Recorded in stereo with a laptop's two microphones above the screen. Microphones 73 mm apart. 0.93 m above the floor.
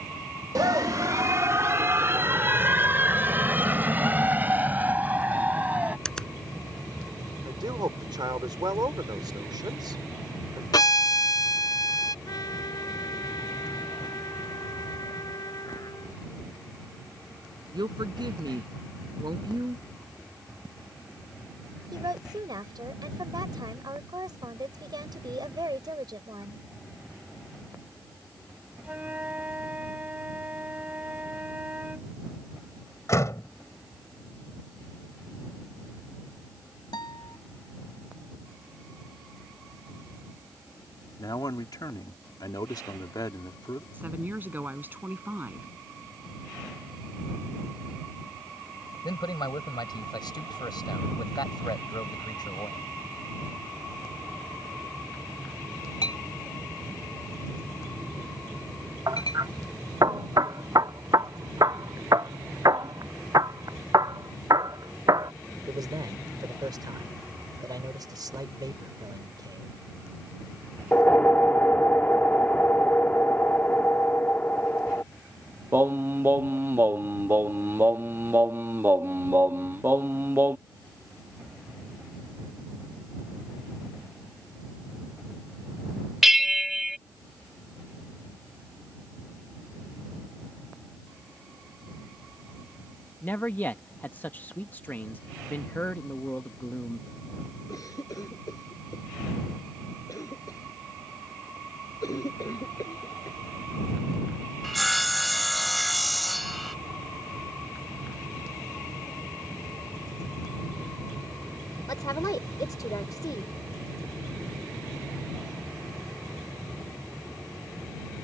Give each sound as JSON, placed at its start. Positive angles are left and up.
{"t": 0.6, "sound": "a scream", "side_deg": -60}
{"t": 6.0, "sound": "a finger snap", "side_deg": 10}
{"t": 7.5, "sound": "a man speaking", "side_deg": -75}
{"t": 10.7, "sound": "a violin", "side_deg": 60}
{"t": 12.2, "sound": "a trumpet", "side_deg": 60}
{"t": 17.7, "sound": "a woman speaking", "side_deg": -75}
{"t": 21.9, "sound": "a woman speaking", "side_deg": -70}
{"t": 28.8, "sound": "a flute", "side_deg": -25}
{"t": 33.1, "sound": "a door slam", "side_deg": 45}
{"t": 36.9, "sound": "a guitar", "side_deg": 85}
{"t": 41.2, "sound": "a man speaking", "side_deg": 65}
{"t": 43.9, "sound": "a woman speaking", "side_deg": -25}
{"t": 49.0, "sound": "a man speaking", "side_deg": 80}
{"t": 56.0, "sound": "a clink", "side_deg": 70}
{"t": 59.1, "sound": "hammering", "side_deg": -55}
{"t": 65.7, "sound": "a man speaking", "side_deg": -65}
{"t": 70.9, "sound": "a whoosh", "side_deg": 25}
{"t": 75.7, "sound": "singing", "side_deg": -30}
{"t": 86.2, "sound": "a bell", "side_deg": -5}
{"t": 93.2, "sound": "a man speaking", "side_deg": 25}
{"t": 97.7, "sound": "a cough", "side_deg": 55}
{"t": 104.6, "sound": "sawing", "side_deg": 0}
{"t": 111.9, "sound": "a woman speaking", "side_deg": 55}